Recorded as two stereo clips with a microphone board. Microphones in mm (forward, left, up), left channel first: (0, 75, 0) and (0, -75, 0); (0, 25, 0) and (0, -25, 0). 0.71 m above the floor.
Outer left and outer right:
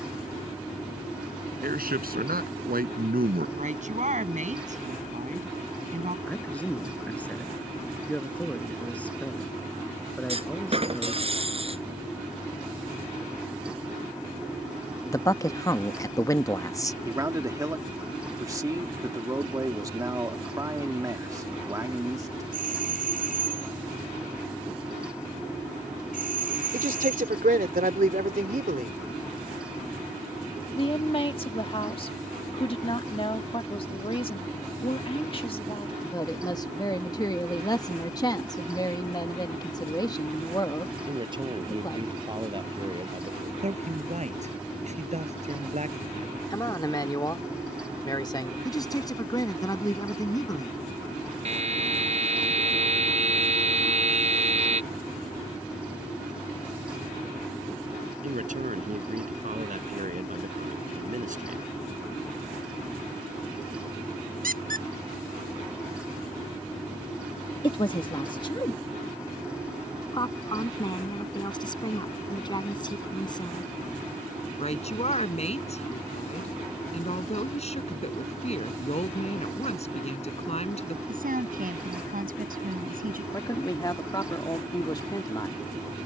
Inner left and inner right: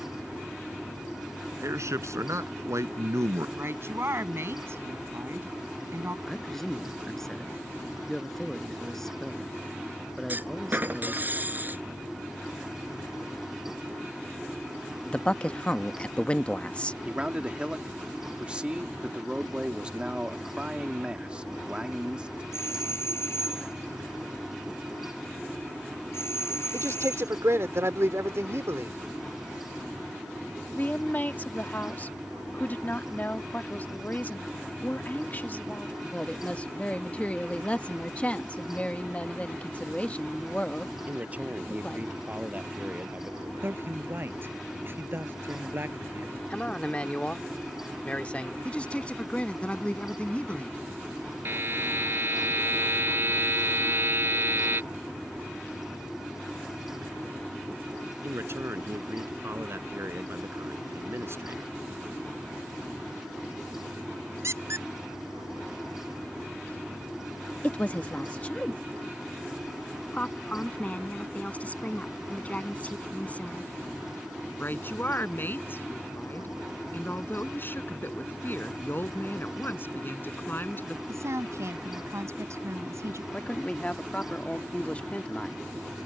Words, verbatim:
Airships are not quite numerous. Right you are, mate. I presume, I've said, you have authority for this spell, but I've always supposed... The bucket hung at the windlass. He rounded a hillock, perceived that the roadway was now a crying mass of wagons. He just takes it for granted that I believe everything he believes. The inmates of the house, who did not know what was the reason, were anxious about it. But it must very materially lessen their chance of marrying men of any consideration in the world. In return, we agreed to follow that theory of others. Broken white, see dust turn black. Come on, Emmanuel. Mary sang. He just takes it for granted that I believe everything he believes. In return, he agreed to follow that theory and have the courage to minister. It was his last chance. Cloth-armed man never fails to spring up when the dragon's teeth ring sound. Right you are, mate, he replied. And although he shook a bit with fear, the old man at once began to climb to the... The sound came from the conscript's room as he... Why couldn't we have a proper old English pantomime?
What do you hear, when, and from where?
1.6 s a man speaking: 80° right
3.6 s a woman speaking: 55° right (ahead or behind)
6.3 s a man speaking: 10° left (ahead or behind)
10.3 s a clunk: 40° right (ahead or behind)
15.1 s a man speaking: 25° left (ahead or behind)
17.1 s a man speaking: 25° right (ahead or behind)
22.5 s a doorbell: 65° left (ahead or behind)
26.7 s a man speaking: 70° right (ahead or behind)
30.8 s a woman speaking: 35° left (ahead or behind)
36.0 s a woman speaking: 25° left (ahead or behind)
41.1 s a man speaking: 30° right (ahead or behind)
43.6 s a man speaking: 50° right (ahead or behind)
46.5 s a man speaking: 25° left (ahead or behind)
48.6 s a man speaking: 25° left (ahead or behind)
51.5 s a buzzer: 50° right (ahead or behind)
58.2 s a man speaking: 60° right (ahead or behind)
64.4 s a squeak: 70° right (ahead or behind)
67.6 s a woman speaking: 30° left (ahead or behind)
70.1 s a woman speaking: 30° left (ahead or behind)
74.6 s a woman speaking: 45° left (ahead or behind)
81.1 s a woman speaking: 70° right (ahead or behind)
83.3 s a man speaking: 25° left (ahead or behind)